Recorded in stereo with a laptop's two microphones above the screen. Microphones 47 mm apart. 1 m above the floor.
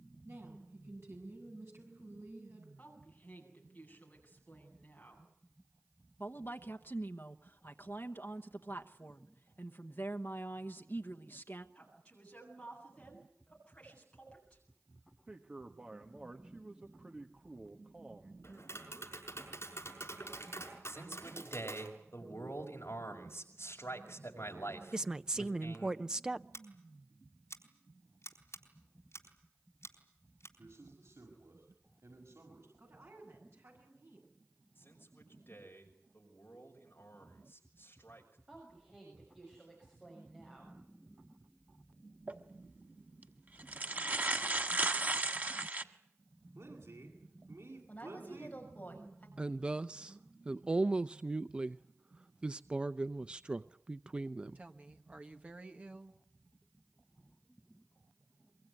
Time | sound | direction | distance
0.2 | a woman speaking | 65° right (ahead or behind) | 6 m
2.8 | a woman speaking | 30° left (ahead or behind) | 7 m
6.2 | a woman speaking | 50° left (ahead or behind) | 1.1 m
11.8 | a woman speaking | 20° left (ahead or behind) | 9.5 m
15.3 | a man speaking | 25° right (ahead or behind) | 1.3 m
18.4 | tapping | 60° left (ahead or behind) | 6 m
20.9 | a man speaking | 60° left (ahead or behind) | 5 m
24.9 | a woman speaking | 15° right (ahead or behind) | 0.6 m
26.5 | scissors | 70° left (ahead or behind) | 3.5 m
30.6 | a man speaking | 80° right | 6 m
32.8 | a woman speaking | 65° right (ahead or behind) | 8.5 m
34.8 | a man speaking | 45° left (ahead or behind) | 6 m
38.5 | a woman speaking | 15° right (ahead or behind) | 6.5 m
42.3 | crumpling | 40° right (ahead or behind) | 1.4 m
46.5 | a man speaking | 85° right | 9.5 m
47.9 | a woman speaking | 30° left (ahead or behind) | 6 m
49.4 | a woman speaking | 20° right (ahead or behind) | 0.6 m
54.5 | a woman speaking | 30° right (ahead or behind) | 1.5 m